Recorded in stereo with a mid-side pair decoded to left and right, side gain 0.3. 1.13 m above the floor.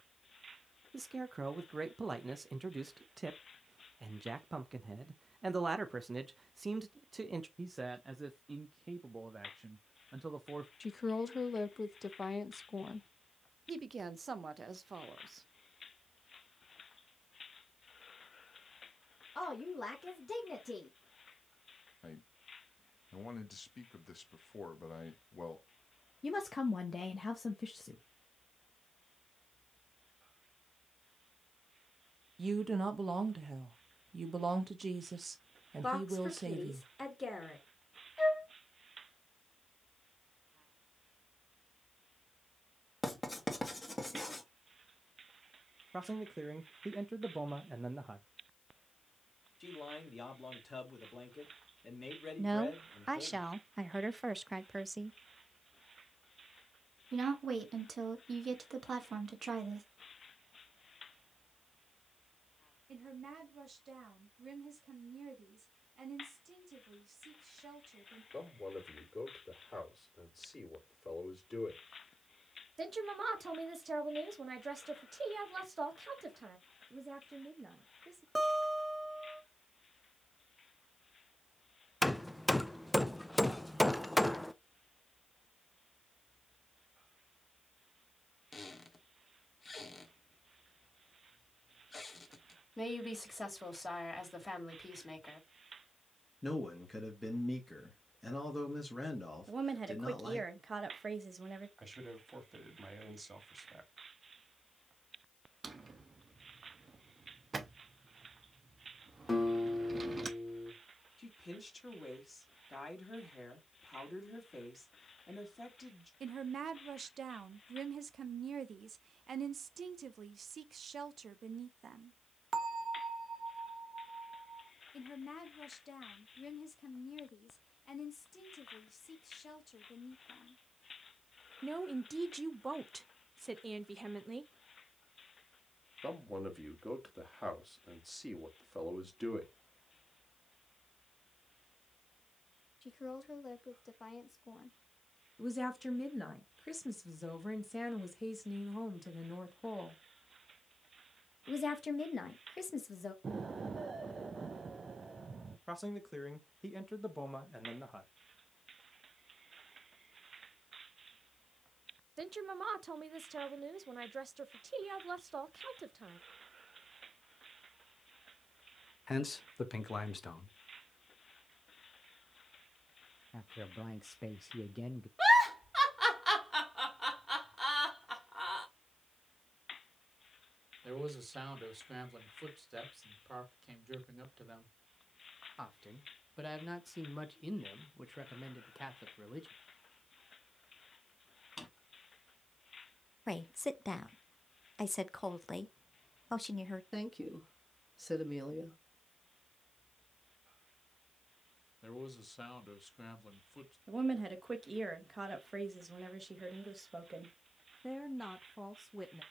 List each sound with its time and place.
0.9 s a man speaking: 40° right, 0.7 m
7.6 s a man speaking: 35° right, 0.6 m
10.8 s a woman speaking: 45° left, 0.7 m
13.7 s a woman speaking: 55° right, 0.7 m
19.4 s a woman speaking: 45° left, 1.2 m
22.0 s a man speaking: 45° left, 1.1 m
26.2 s a woman speaking: 40° left, 0.9 m
32.4 s a woman speaking: 45° right, 0.9 m
35.8 s a woman speaking: 20° left, 2.5 m
38.2 s a flute: 30° left, 2.5 m
43.0 s writing: 20° left, 1.8 m
45.9 s a man speaking: 25° right, 0.6 m
49.6 s a man speaking: 40° left, 2 m
52.4 s a woman speaking: 25° right, 0.6 m
57.1 s a woman speaking: 60° right, 1.1 m
62.9 s a woman speaking: 70° right, 2.5 m
68.3 s a man speaking: 30° left, 2.5 m
72.8 s a woman speaking: 50° right, 1.6 m
76.9 s a woman speaking: 35° right, 0.9 m
78.3 s a guitar: 20° right, 1.2 m
82.0 s hammering: 10° left, 0.5 m
88.5 s a squeak: 40° left, 1.5 m
92.8 s a woman speaking: 20° left, 2.5 m
96.4 s a man speaking: 15° left, 1.5 m
99.5 s a woman speaking: 50° right, 1.0 m
101.8 s a man speaking: 35° right, 1.9 m
105.6 s a drawer: 45° right, 0.9 m
109.3 s a guitar: 25° left, 1.9 m
111.2 s a woman speaking: 35° left, 2.5 m
116.2 s a woman speaking: 70° right, 0.6 m
122.5 s a bell: 50° right, 0.7 m
124.9 s a woman speaking: 55° left, 1.2 m
131.6 s a woman speaking: 30° right, 0.7 m
136.0 s a man speaking: straight ahead, 1.6 m
142.8 s a woman speaking: 40° left, 1.1 m
145.4 s a woman speaking: 20° left, 1.6 m
151.5 s a woman speaking: 50° left, 1.2 m
153.2 s an explosion: 50° right, 0.6 m
155.7 s a man speaking: straight ahead, 1.3 m
162.2 s a woman speaking: 55° right, 0.6 m
169.1 s a man speaking: 40° left, 1.0 m
173.3 s a man speaking: 10° left, 0.6 m
175.2 s a giggle: 5° right, 1.7 m
180.8 s a man speaking: 30° right, 1.7 m
185.6 s a man speaking: straight ahead, 1.2 m
191.6 s a drawer: 20° left, 1.2 m
193.3 s a woman speaking: 20° left, 0.8 m
196.9 s a woman speaking: straight ahead, 1.5 m
201.8 s a man speaking: 20° left, 1.4 m
203.9 s a woman speaking: 35° right, 1.4 m
207.8 s a woman speaking: straight ahead, 0.8 m